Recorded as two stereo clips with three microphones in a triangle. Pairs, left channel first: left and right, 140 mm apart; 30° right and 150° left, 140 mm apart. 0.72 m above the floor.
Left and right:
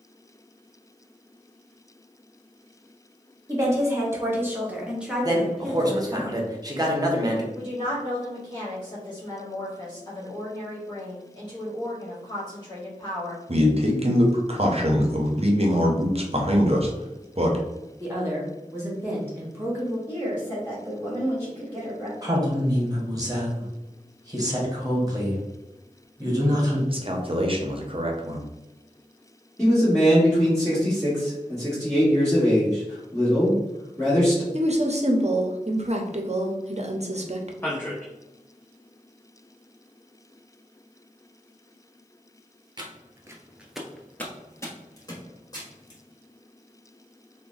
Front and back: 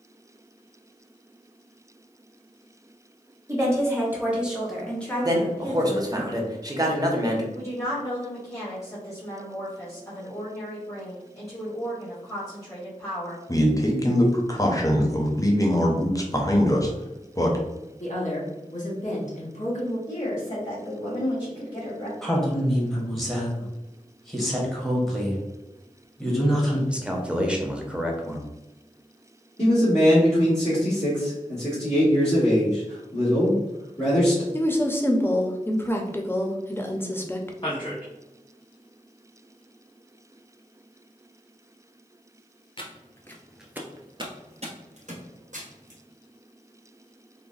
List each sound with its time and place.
3.5 s a woman speaking: 150° right, 1.3 m; by 6.2 s 10° left, 1.2 m
5.2 s a man speaking: 150° right, 0.9 m
7.5 s a woman speaking: 35° left, 1.6 m
13.5 s a man speaking: 85° right, 0.8 m
18.0 s a woman speaking: 20° right, 1.9 m
20.1 s a woman speaking: 25° left, 1.9 m
22.2 s a woman speaking: 115° right, 1.2 m
26.9 s a man speaking: 130° right, 0.8 m
29.6 s a man speaking: 10° left, 1.8 m
34.5 s a woman speaking: 100° right, 0.7 m
37.6 s a man speaking: 20° left, 0.9 m
42.8 s footsteps: 55° right, 0.8 m; by 46.0 s 145° left, 1.7 m